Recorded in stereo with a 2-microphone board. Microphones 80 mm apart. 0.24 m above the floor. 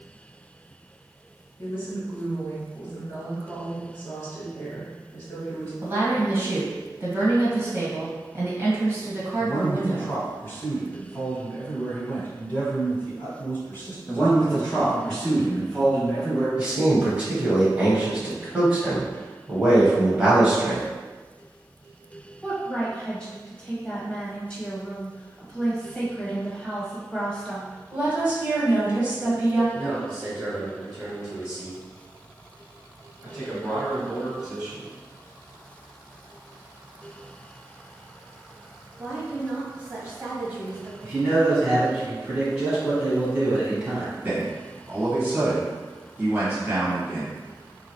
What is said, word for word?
He listened gloomily, with a melancholy, exhausted air, as though he was... The ladder in the chute, the burning of the stable, and the entrance to the cardboard window. The trot pursued and followed him everywhere he went, endeavoring with the utmost persistence. The one with the trot pursued him and followed him everywhere he seemed particularly anxious to coax him away from the balustrade. What right had you to take that man into your room, a place sacred in the palace of Graustock? Let us here notice that the young... No, said Durban, returning to his seat. I take a broader and bolder position. Why do not such savageries? If you know those habits, you predict just what they will do at any time. Then, all of a sudden, he went down again,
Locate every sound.
1.6 s a woman speaking: 15° left (ahead or behind), 1.7 m
5.8 s a woman speaking: 35° right (ahead or behind), 1.2 m
9.4 s a man speaking: 30° left (ahead or behind), 1.1 m
14.1 s a man speaking: 15° left (ahead or behind), 1.3 m
16.6 s a man speaking: 15° right (ahead or behind), 1.1 m
22.4 s a woman speaking: 10° left (ahead or behind), 1.0 m
27.9 s a woman speaking: 20° right (ahead or behind), 1.0 m
29.7 s a man speaking: 15° right (ahead or behind), 1.2 m
33.2 s a man speaking: 10° right (ahead or behind), 1.2 m
39.0 s a woman speaking: 25° right (ahead or behind), 1.3 m
41.0 s a man speaking: 10° right (ahead or behind), 1.5 m
44.2 s a man speaking: 25° right (ahead or behind), 1.4 m